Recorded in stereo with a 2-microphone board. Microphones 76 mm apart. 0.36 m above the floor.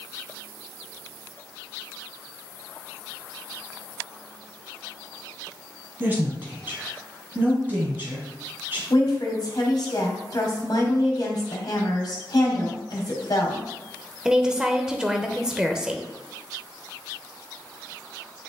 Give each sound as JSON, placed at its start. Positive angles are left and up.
{"t": 6.0, "sound": "a woman speaking", "side_deg": -30, "distance_m": 3.5}
{"t": 8.9, "sound": "a woman speaking", "side_deg": 60, "distance_m": 2.0}
{"t": 14.2, "sound": "a woman speaking", "side_deg": -10, "distance_m": 0.8}